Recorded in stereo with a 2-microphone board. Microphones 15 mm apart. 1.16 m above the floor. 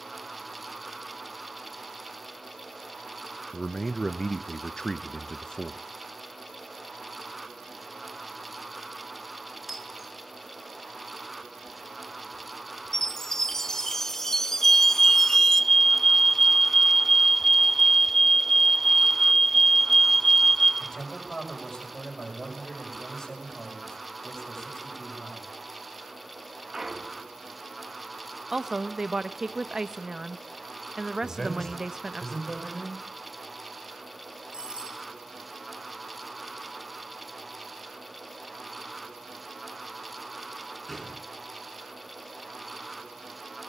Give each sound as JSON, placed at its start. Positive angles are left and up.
{"t": 3.5, "sound": "a man speaking", "side_deg": 55, "distance_m": 0.6}
{"t": 9.7, "sound": "breaking glass", "side_deg": -15, "distance_m": 6.5}
{"t": 12.9, "sound": "a chime", "side_deg": 25, "distance_m": 1.2}
{"t": 14.6, "sound": "a fire alarm", "side_deg": 20, "distance_m": 4.5}
{"t": 20.8, "sound": "a man speaking", "side_deg": 55, "distance_m": 5.5}
{"t": 26.7, "sound": "a clunk", "side_deg": -30, "distance_m": 1.1}
{"t": 28.5, "sound": "a woman speaking", "side_deg": -40, "distance_m": 1.0}
{"t": 31.2, "sound": "a man speaking", "side_deg": 25, "distance_m": 5.0}
{"t": 34.5, "sound": "a doorbell", "side_deg": -75, "distance_m": 7.5}
{"t": 40.9, "sound": "a gunshot", "side_deg": 0, "distance_m": 9.5}